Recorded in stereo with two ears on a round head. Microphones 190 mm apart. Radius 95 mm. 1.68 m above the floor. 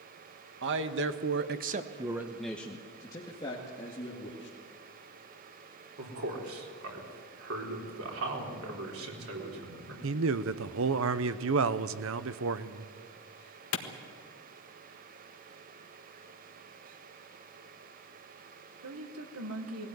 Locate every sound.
0.6 s a man speaking: 60° right (ahead or behind), 1.5 m; by 4.5 s 30° left (ahead or behind), 3.5 m
6.0 s a man speaking: 75° right (ahead or behind), 4 m
10.0 s a man speaking: 65° right (ahead or behind), 0.9 m
13.7 s a clap: 70° left (ahead or behind), 1.6 m
18.8 s a woman speaking: 75° right (ahead or behind), 1.8 m